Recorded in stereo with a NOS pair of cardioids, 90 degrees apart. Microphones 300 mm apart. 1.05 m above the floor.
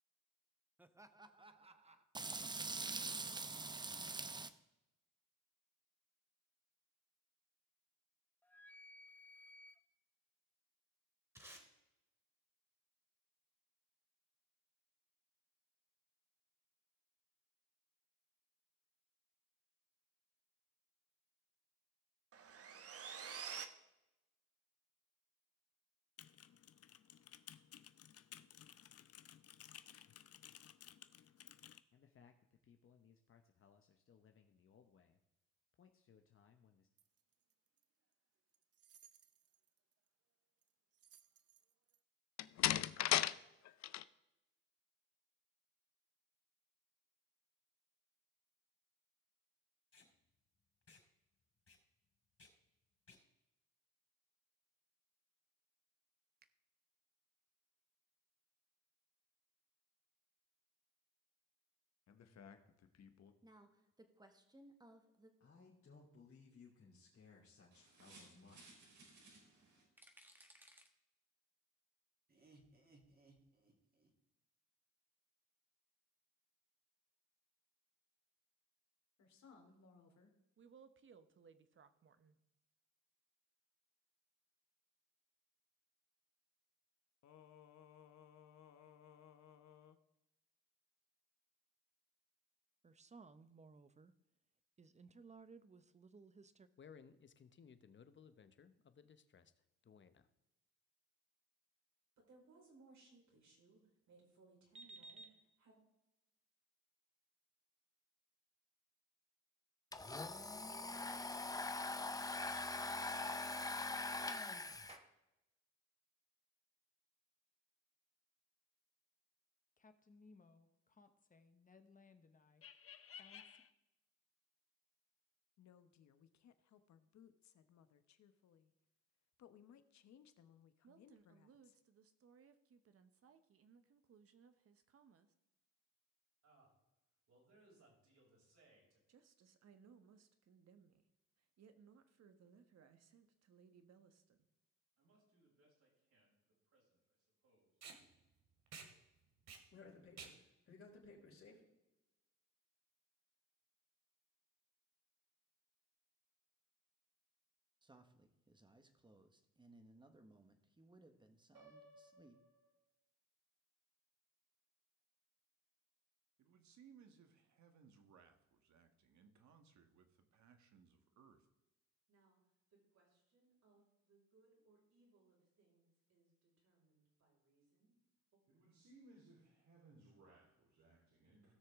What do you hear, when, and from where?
0.8 s laughter: 5° right, 0.7 m; by 2.0 s 20° right, 1.4 m
2.1 s frying: 15° right, 0.6 m
8.4 s a flute: 5° left, 0.6 m
11.3 s tape being pulled: 10° right, 3 m
22.3 s sawing: 50° right, 1.0 m
26.2 s typing on a keyboard: 55° left, 0.6 m
31.9 s a man speaking: 45° left, 0.8 m
37.0 s keys jangling: 50° right, 0.7 m
42.4 s a door slam: 65° left, 0.5 m
49.9 s tape being pulled: 50° left, 4.5 m
56.4 s a finger snap: 30° right, 0.8 m
62.1 s a man speaking: 65° left, 1.4 m
63.4 s a woman speaking: 15° right, 1.7 m
65.4 s a man speaking: 45° left, 3 m
67.7 s a bird: 70° right, 4 m
70.0 s a rattle: 5° right, 1.5 m
72.3 s laughter: 30° right, 3 m
79.2 s a woman speaking: 65° left, 2.5 m
80.6 s a woman speaking: 40° right, 1.0 m
87.2 s singing: 65° left, 0.9 m
92.8 s a woman speaking: 20° right, 0.7 m
96.8 s a man speaking: 40° left, 0.9 m
102.2 s a woman speaking: 70° right, 5 m
104.8 s an alarm clock: 20° right, 2 m
109.9 s a blender: 15° left, 0.6 m
114.9 s a clap: 20° right, 1.6 m
119.8 s a woman speaking: 30° left, 1.1 m
122.6 s laughter: 50° left, 1.0 m
125.6 s a woman speaking: 65° left, 1.0 m
130.8 s a woman speaking: 50° right, 1.0 m
136.4 s a man speaking: 65° right, 6 m
139.1 s a woman speaking: 60° right, 1.3 m
145.0 s a man speaking: 70° right, 6 m
147.8 s tape being pulled: 65° right, 1.9 m
149.7 s a man speaking: 45° left, 4 m
157.8 s a man speaking: 15° right, 1.5 m
161.6 s a piano: 55° right, 4.5 m
166.4 s a man speaking: 70° right, 1.5 m
172.1 s a woman speaking: 60° right, 5 m
178.5 s a man speaking: 70° right, 3.5 m